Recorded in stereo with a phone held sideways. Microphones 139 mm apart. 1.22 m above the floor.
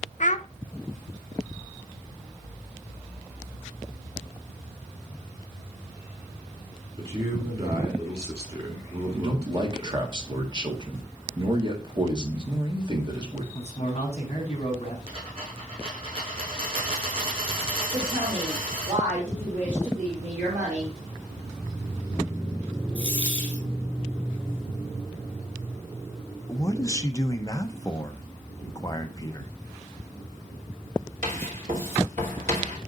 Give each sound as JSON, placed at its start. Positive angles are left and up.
{"t": 0.2, "sound": "a child speaking", "side_deg": 65, "distance_m": 0.5}
{"t": 7.0, "sound": "a man speaking", "side_deg": -40, "distance_m": 3.0}
{"t": 9.1, "sound": "a man speaking", "side_deg": -35, "distance_m": 1.8}
{"t": 13.5, "sound": "a man speaking", "side_deg": 50, "distance_m": 3.0}
{"t": 15.1, "sound": "a dropped coin", "side_deg": -45, "distance_m": 5.5}
{"t": 17.9, "sound": "a woman speaking", "side_deg": -65, "distance_m": 3.5}
{"t": 22.9, "sound": "a dropped coin", "side_deg": -40, "distance_m": 4.5}
{"t": 26.5, "sound": "a man speaking", "side_deg": 25, "distance_m": 0.7}
{"t": 31.2, "sound": "writing", "side_deg": -80, "distance_m": 2.5}